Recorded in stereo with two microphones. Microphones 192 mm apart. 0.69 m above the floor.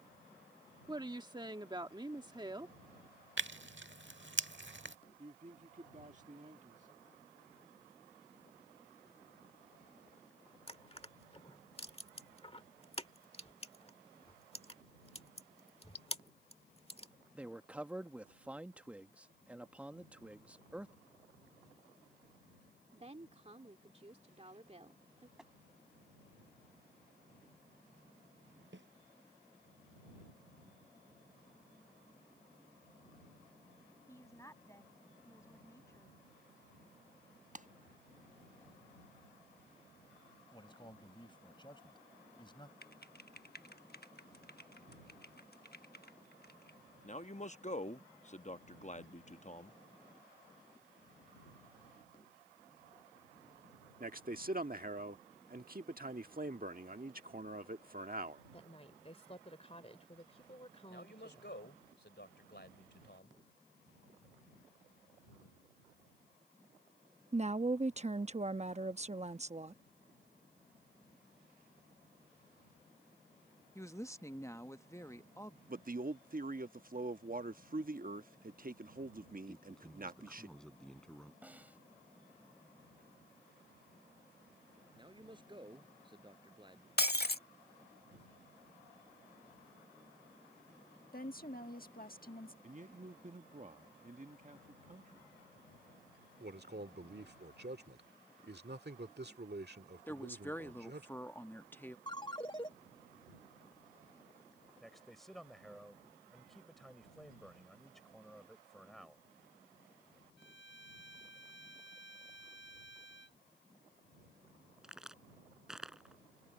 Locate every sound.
0.9 s a woman speaking: 25° right (ahead or behind)
3.4 s tearing paper: 75° right (ahead or behind)
5.2 s a man speaking: 40° right (ahead or behind)
10.7 s crushing: 30° left (ahead or behind)
17.4 s a man speaking: 5° right (ahead or behind)
22.9 s a woman speaking: 35° right (ahead or behind)
25.4 s tapping: 5° right (ahead or behind)
28.7 s a snare drum: 80° right
34.1 s a woman speaking: 15° left (ahead or behind)
37.5 s a clap: 45° right (ahead or behind)
40.5 s a man speaking: 25° left (ahead or behind)
42.8 s typing on a keyboard: 55° left (ahead or behind)
47.0 s a man speaking: 35° left (ahead or behind)
54.0 s a man speaking: 50° right (ahead or behind)
58.5 s a woman speaking: 30° left (ahead or behind)
60.9 s a man speaking: 65° left (ahead or behind)
67.3 s a woman speaking: 35° right (ahead or behind)
73.8 s a woman speaking: 15° left (ahead or behind)
75.7 s a man speaking: 50° right (ahead or behind)
79.5 s a man speaking: 5° left (ahead or behind)
81.4 s a snare drum: 10° right (ahead or behind)
85.0 s a man speaking: 25° right (ahead or behind)
87.0 s breaking glass: 55° left (ahead or behind)
91.1 s a woman speaking: 50° left (ahead or behind)
92.6 s a man speaking: 40° right (ahead or behind)
96.4 s a man speaking: 60° right (ahead or behind)
100.1 s a woman speaking: 10° left (ahead or behind)
102.1 s a ringtone: 25° left (ahead or behind)
104.8 s a man speaking: centre (ahead or behind)
110.4 s a violin: 75° left (ahead or behind)
114.8 s a crack: 5° right (ahead or behind)